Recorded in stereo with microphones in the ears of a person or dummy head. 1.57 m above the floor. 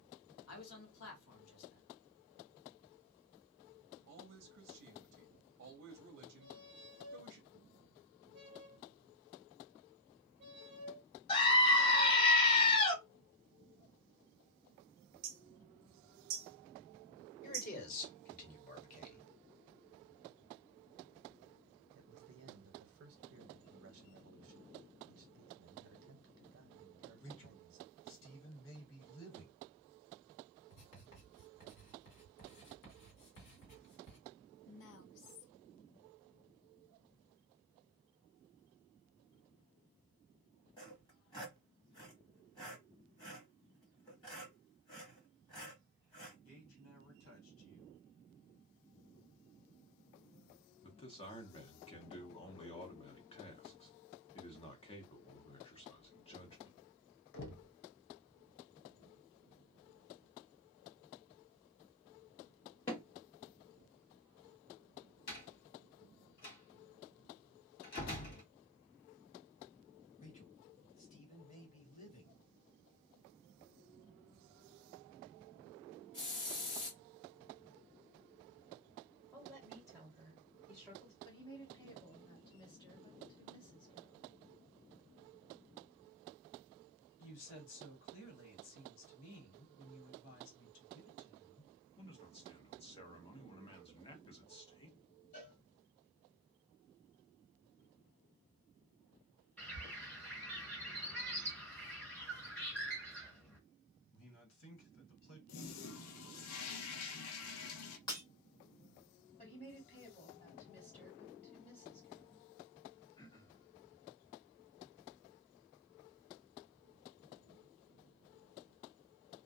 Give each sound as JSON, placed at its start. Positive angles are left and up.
{"t": 0.5, "sound": "a man speaking", "side_deg": 85, "distance_m": 1.2}
{"t": 4.1, "sound": "a man speaking", "side_deg": -65, "distance_m": 0.6}
{"t": 6.4, "sound": "a squeak", "side_deg": -20, "distance_m": 0.9}
{"t": 11.3, "sound": "a scream", "side_deg": 25, "distance_m": 0.9}
{"t": 15.2, "sound": "hammering", "side_deg": -50, "distance_m": 0.6}
{"t": 17.4, "sound": "a man speaking", "side_deg": 45, "distance_m": 1.2}
{"t": 21.9, "sound": "a man speaking", "side_deg": -70, "distance_m": 0.8}
{"t": 27.2, "sound": "a man speaking", "side_deg": 75, "distance_m": 1.5}
{"t": 30.7, "sound": "writing", "side_deg": 60, "distance_m": 1.7}
{"t": 34.7, "sound": "a woman speaking", "side_deg": 60, "distance_m": 0.5}
{"t": 40.8, "sound": "sawing", "side_deg": 15, "distance_m": 1.2}
{"t": 46.5, "sound": "a man speaking", "side_deg": 80, "distance_m": 1.6}
{"t": 50.8, "sound": "a man speaking", "side_deg": 30, "distance_m": 0.7}
{"t": 57.3, "sound": "knocking", "side_deg": 65, "distance_m": 0.6}
{"t": 62.9, "sound": "hammering", "side_deg": 10, "distance_m": 0.8}
{"t": 65.3, "sound": "a door slam", "side_deg": 50, "distance_m": 1.3}
{"t": 70.2, "sound": "a man speaking", "side_deg": 40, "distance_m": 1.1}
{"t": 76.1, "sound": "a hiss", "side_deg": 25, "distance_m": 0.7}
{"t": 79.3, "sound": "a woman speaking", "side_deg": 0, "distance_m": 1.0}
{"t": 81.2, "sound": "a woman speaking", "side_deg": 25, "distance_m": 1.0}
{"t": 87.2, "sound": "a woman speaking", "side_deg": 70, "distance_m": 1.3}
{"t": 92.0, "sound": "a man speaking", "side_deg": 30, "distance_m": 0.8}
{"t": 95.3, "sound": "a cowbell", "side_deg": 40, "distance_m": 1.8}
{"t": 99.6, "sound": "a bird", "side_deg": 0, "distance_m": 1.0}
{"t": 104.1, "sound": "a man speaking", "side_deg": 75, "distance_m": 1.6}
{"t": 105.5, "sound": "a toilet flushing", "side_deg": 85, "distance_m": 0.6}
{"t": 108.1, "sound": "breaking glass", "side_deg": 20, "distance_m": 1.3}
{"t": 109.4, "sound": "a woman speaking", "side_deg": 30, "distance_m": 1.2}
{"t": 113.2, "sound": "throat clearing", "side_deg": 20, "distance_m": 0.7}